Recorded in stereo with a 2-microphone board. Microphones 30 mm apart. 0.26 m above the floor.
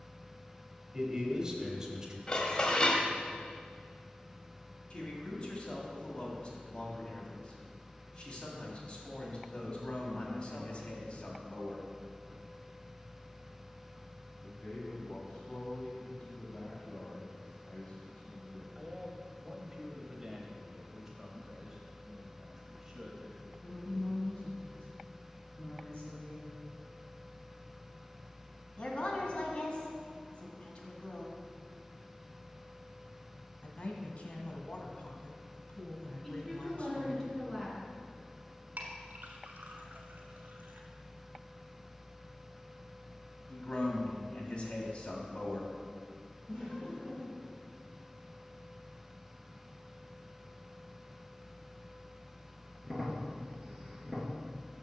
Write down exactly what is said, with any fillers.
It is, thanks, Mister Krabs. She recruits herself with the lowest, longer jackets. She sometimes scorns those grown by myself. His head sunk lower. Okay, we walk slowly into the backyard. I have one period for Daniel, which comes as it should. They're goners, I guess, said Pat to a girl. At night in the camp had a water pocket, a pool, and a great wide spread. To the left. He groaned, and his head sunk lower.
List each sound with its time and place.
0.9 s a man speaking: 20° right (ahead or behind), 1.5 m
2.3 s dishes clattering: 25° left (ahead or behind), 1.0 m
4.9 s a man speaking: 40° left (ahead or behind), 1.9 m
9.7 s a man speaking: 45° left (ahead or behind), 1.6 m
14.4 s a man speaking: 50° left (ahead or behind), 1.9 m
18.8 s a man speaking: 15° right (ahead or behind), 0.9 m
23.6 s a woman speaking: 40° left (ahead or behind), 1.8 m
28.8 s a woman speaking: 45° left (ahead or behind), 1.9 m
33.6 s a man speaking: 45° left (ahead or behind), 1.6 m
36.2 s a woman speaking: 10° left (ahead or behind), 2.5 m
38.8 s a clink: 70° right (ahead or behind), 1.4 m
43.5 s a man speaking: 40° left (ahead or behind), 1.7 m
46.5 s laughter: 25° left (ahead or behind), 3 m
52.8 s a crack: 5° right (ahead or behind), 1.6 m